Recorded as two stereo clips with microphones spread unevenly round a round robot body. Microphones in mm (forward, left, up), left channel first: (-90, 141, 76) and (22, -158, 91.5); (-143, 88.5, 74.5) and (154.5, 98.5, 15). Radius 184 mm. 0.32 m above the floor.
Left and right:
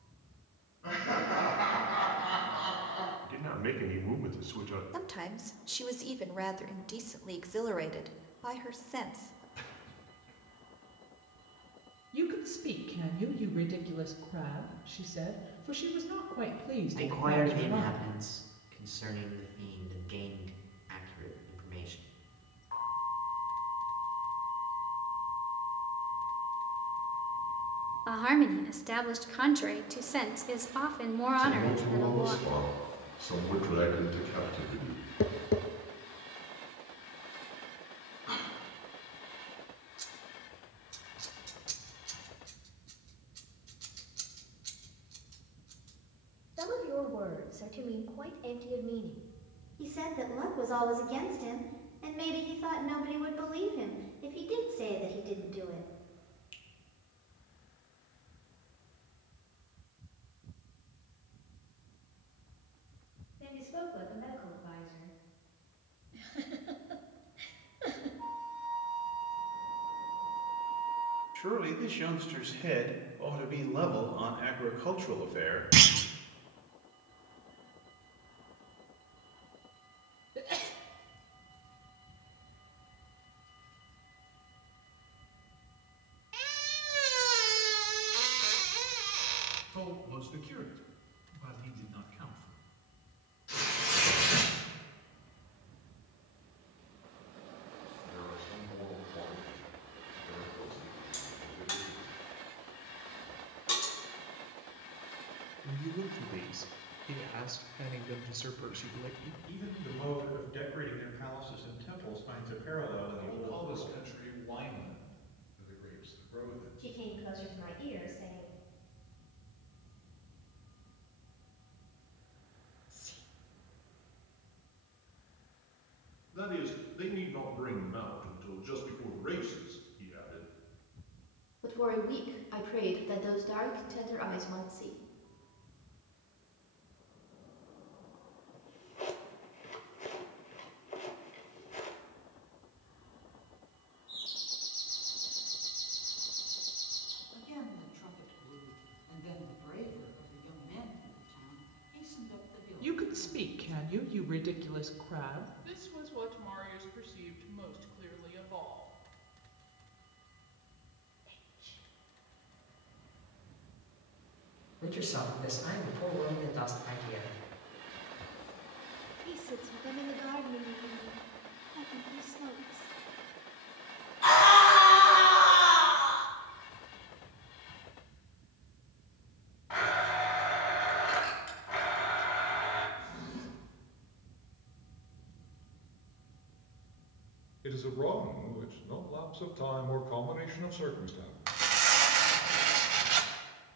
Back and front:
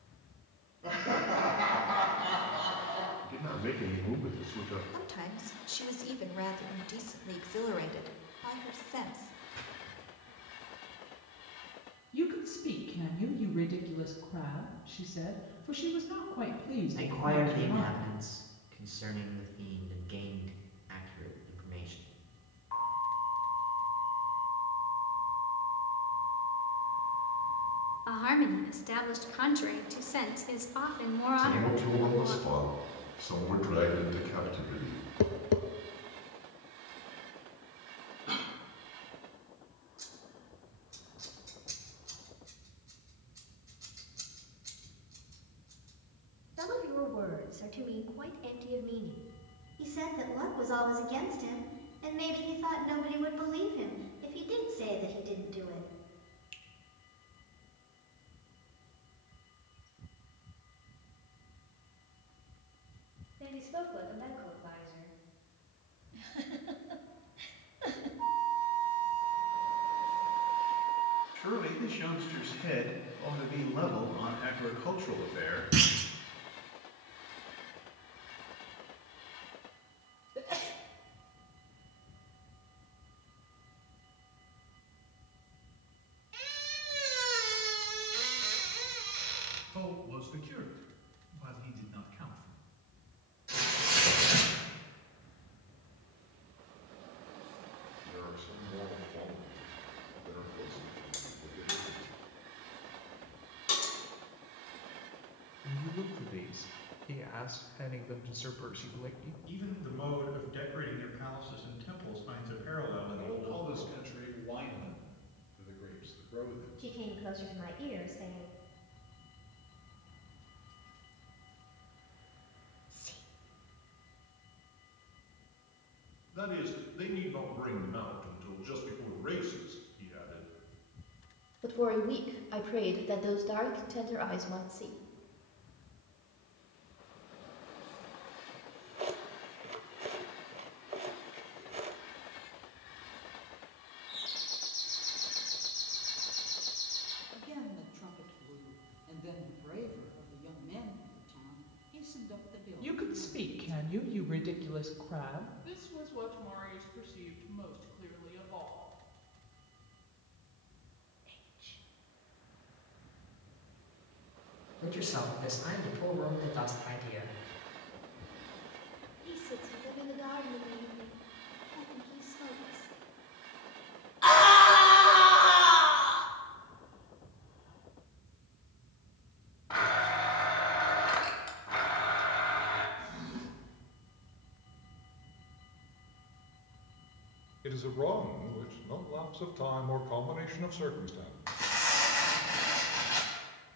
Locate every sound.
0.8 s laughter: 65° left, 4.5 m
3.2 s a man speaking: 85° right, 2.5 m
4.9 s a woman speaking: 160° right, 1.1 m
9.6 s a splash: 50° left, 5 m
12.1 s a woman speaking: 130° right, 2.5 m
16.9 s a man speaking: 45° right, 2.5 m
22.7 s an alarm: 155° left, 6 m
28.1 s a woman speaking: 160° right, 1.1 m
31.4 s a man speaking: 150° left, 4 m
35.2 s tapping: 165° left, 1.0 m
38.3 s a cough: 65° left, 4 m
40.0 s scissors: 60° right, 1.4 m
46.6 s a woman speaking: 10° left, 1.6 m
49.8 s a woman speaking: 15° left, 4.5 m
56.5 s a finger snap: 50° left, 1.3 m
63.4 s a woman speaking: 55° left, 2.5 m
66.1 s a giggle: 15° right, 1.0 m
68.2 s a flute: 20° left, 0.7 m
71.3 s a man speaking: 130° right, 2.5 m
75.7 s a clunk: 50° right, 0.6 m
80.3 s a sneeze: 40° right, 1.2 m
86.3 s a squeak: 40° right, 0.7 m
89.7 s a man speaking: 25° right, 3 m
93.5 s tearing paper: 60° left, 5 m
98.0 s a man speaking: 60° left, 5.5 m
101.1 s a crack: 140° left, 3 m
105.6 s a woman speaking: 75° right, 1.1 m
109.5 s a man speaking: 170° left, 4 m
113.2 s a man speaking: 120° left, 5.5 m
116.8 s a woman speaking: 85° left, 2.5 m
122.9 s whispering: 85° left, 1.3 m
126.3 s a man speaking: 150° left, 2.5 m
131.6 s a woman speaking: 110° left, 1.5 m
138.5 s a drawer: 55° left, 0.9 m
144.1 s a doorbell: 145° left, 5.5 m
147.3 s a woman speaking: 70° left, 4 m
152.8 s a woman speaking: 80° right, 1.5 m
155.6 s a woman speaking: 125° right, 2.5 m
161.3 s whispering: 10° left, 1.5 m
164.8 s a man speaking: 155° left, 4 m
169.2 s a woman speaking: 105° right, 1.5 m
174.2 s a scream: 100° left, 4 m
179.7 s a blender: 100° left, 2.5 m
183.0 s a drawer: 50° left, 3.5 m
187.6 s a man speaking: 135° left, 1.6 m
191.5 s tearing paper: 90° right, 1.5 m